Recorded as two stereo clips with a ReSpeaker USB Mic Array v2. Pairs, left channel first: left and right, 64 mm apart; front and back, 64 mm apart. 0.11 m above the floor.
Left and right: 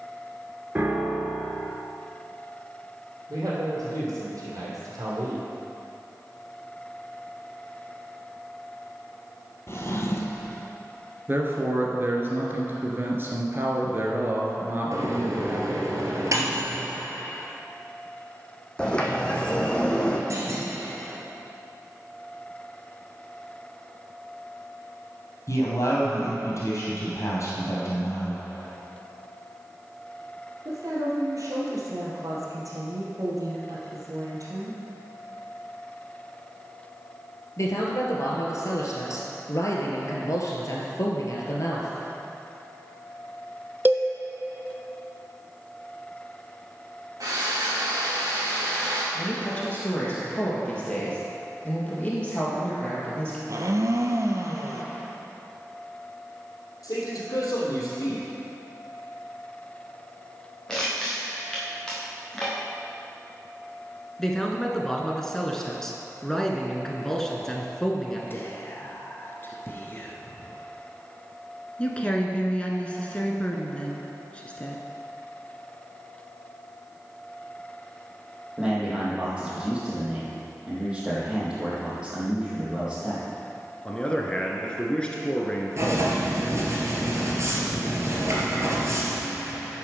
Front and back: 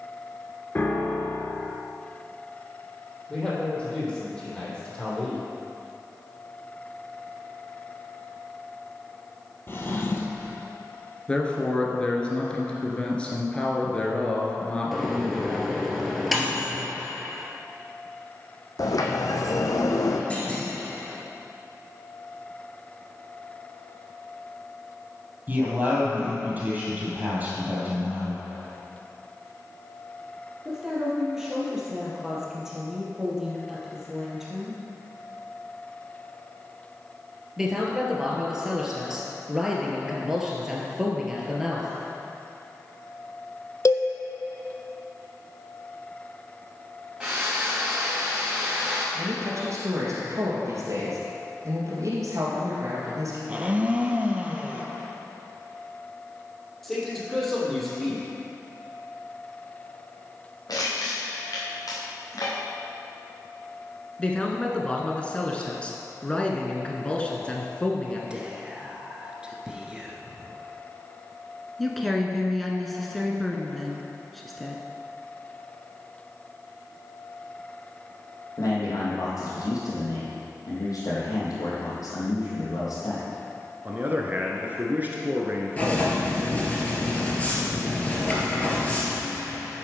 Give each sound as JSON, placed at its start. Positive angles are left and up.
{"t": 0.8, "sound": "a piano", "azimuth_deg": -45, "distance_m": 1.3}
{"t": 3.3, "sound": "a man speaking", "azimuth_deg": -80, "distance_m": 3.0}
{"t": 9.7, "sound": "a drawer", "azimuth_deg": 50, "distance_m": 1.2}
{"t": 11.3, "sound": "a man speaking", "azimuth_deg": -65, "distance_m": 1.7}
{"t": 14.9, "sound": "a microwave", "azimuth_deg": -90, "distance_m": 1.8}
{"t": 18.8, "sound": "a sliding door", "azimuth_deg": 15, "distance_m": 1.3}
{"t": 20.3, "sound": "a clunk", "azimuth_deg": -70, "distance_m": 2.0}
{"t": 25.5, "sound": "a man speaking", "azimuth_deg": 120, "distance_m": 3.0}
{"t": 30.6, "sound": "a woman speaking", "azimuth_deg": -100, "distance_m": 2.5}
{"t": 37.6, "sound": "a man speaking", "azimuth_deg": 100, "distance_m": 2.0}
{"t": 43.9, "sound": "a cowbell", "azimuth_deg": -35, "distance_m": 0.7}
{"t": 47.2, "sound": "sawing", "azimuth_deg": -110, "distance_m": 3.5}
{"t": 49.1, "sound": "a man speaking", "azimuth_deg": 160, "distance_m": 2.5}
{"t": 53.5, "sound": "a blender", "azimuth_deg": -115, "distance_m": 0.9}
{"t": 56.8, "sound": "a man speaking", "azimuth_deg": 85, "distance_m": 3.0}
{"t": 60.7, "sound": "crushing", "azimuth_deg": 10, "distance_m": 3.5}
{"t": 64.2, "sound": "a man speaking", "azimuth_deg": 25, "distance_m": 1.1}
{"t": 68.3, "sound": "whispering", "azimuth_deg": 110, "distance_m": 1.5}
{"t": 71.8, "sound": "a woman speaking", "azimuth_deg": 80, "distance_m": 1.1}
{"t": 78.6, "sound": "a man speaking", "azimuth_deg": -15, "distance_m": 3.5}
{"t": 83.8, "sound": "a man speaking", "azimuth_deg": 150, "distance_m": 1.3}
{"t": 85.8, "sound": "writing", "azimuth_deg": -65, "distance_m": 2.5}